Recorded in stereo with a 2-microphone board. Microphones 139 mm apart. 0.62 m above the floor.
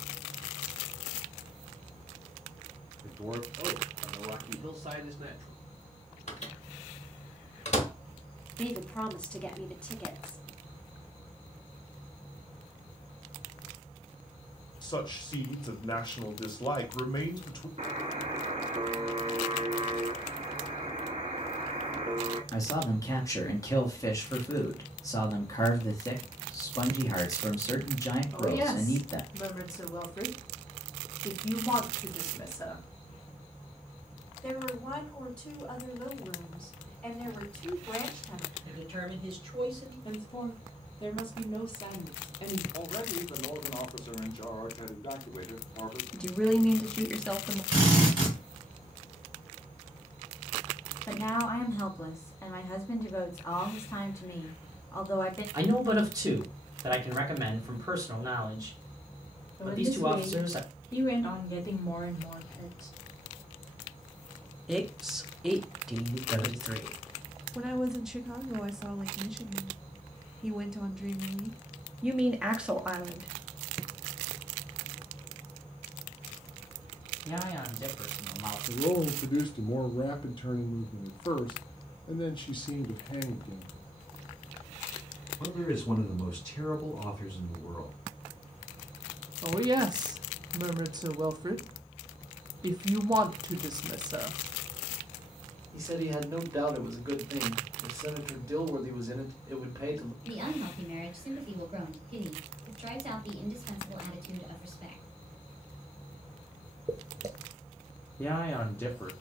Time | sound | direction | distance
3.0 | a man speaking | 15° right (ahead or behind) | 1.0 m
6.3 | a microwave | 55° left (ahead or behind) | 1.1 m
8.6 | a woman speaking | 10° left (ahead or behind) | 0.9 m
14.8 | a man speaking | 30° left (ahead or behind) | 1.0 m
17.8 | a buzzer | 55° right (ahead or behind) | 1.0 m
22.5 | a man speaking | 25° left (ahead or behind) | 1.1 m
28.3 | a woman speaking | 20° left (ahead or behind) | 1.2 m
34.4 | a woman speaking | 10° left (ahead or behind) | 2.5 m
38.6 | a man speaking | 45° right (ahead or behind) | 2.5 m
40.0 | a woman speaking | 40° left (ahead or behind) | 1.3 m
42.7 | a man speaking | 35° left (ahead or behind) | 1.4 m
46.1 | a woman speaking | 5° left (ahead or behind) | 0.7 m
47.7 | a drill | 35° right (ahead or behind) | 2.5 m
51.1 | a woman speaking | 20° left (ahead or behind) | 1.1 m
55.5 | a man speaking | 25° right (ahead or behind) | 1.7 m
59.6 | a woman speaking | 25° left (ahead or behind) | 1.2 m
64.7 | a woman speaking | 5° right (ahead or behind) | 0.8 m
67.5 | a woman speaking | 5° right (ahead or behind) | 0.6 m
72.0 | a woman speaking | 5° right (ahead or behind) | 0.7 m
77.2 | a man speaking | 15° left (ahead or behind) | 2.5 m
78.7 | a man speaking | 35° left (ahead or behind) | 0.7 m
85.4 | a man speaking | 20° left (ahead or behind) | 2.5 m
89.4 | a woman speaking | 30° right (ahead or behind) | 0.6 m
95.7 | a man speaking | 25° right (ahead or behind) | 1.4 m
100.2 | a woman speaking | 45° right (ahead or behind) | 2.5 m
106.9 | footsteps | 25° right (ahead or behind) | 0.6 m
108.2 | a man speaking | 15° left (ahead or behind) | 0.8 m